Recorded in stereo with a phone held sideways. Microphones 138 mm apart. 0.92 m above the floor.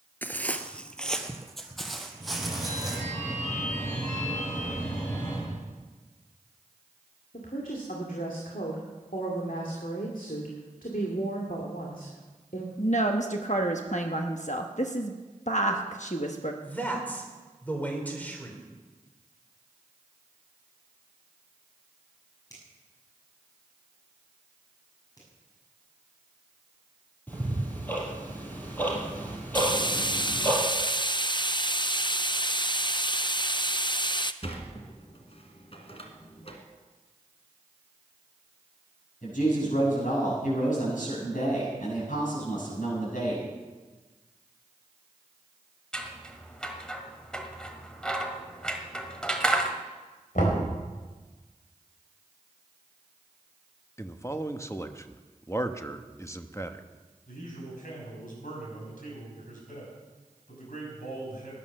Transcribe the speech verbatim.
The purchase of a dress coat or of a masquerade suit to be worn but once. In- no, Mister Carter is playing by himself. This is Bach, she whispered. That's the way to shriek. If Jesus rose at all, he rose on a certain day, and the apostles must have known the date. In the following selection, larger is emphatic. The usual candle was burning on the table near his bed, but the great bald head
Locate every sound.
0.2 s footsteps: 15° left (ahead or behind), 1.0 m; by 3.0 s 5° right (ahead or behind), 3 m
2.1 s a phone ringing: 20° left (ahead or behind), 6 m
7.3 s a woman speaking: 80° left, 2.5 m
12.8 s a woman speaking: 60° left (ahead or behind), 1.1 m
16.6 s a man speaking: 10° left (ahead or behind), 3.5 m
22.5 s a finger snap: 30° left (ahead or behind), 6 m
27.3 s ticking: 15° left (ahead or behind), 4 m
29.6 s frying: 35° left (ahead or behind), 0.6 m
34.4 s a sliding door: 45° left (ahead or behind), 2.0 m
39.2 s a woman speaking: 70° left (ahead or behind), 8.5 m
45.9 s scissors: 5° left (ahead or behind), 1.6 m
50.4 s knocking: 70° left (ahead or behind), 4.5 m
54.0 s a man speaking: 20° left (ahead or behind), 1.1 m
57.3 s a man speaking: 75° left (ahead or behind), 6.5 m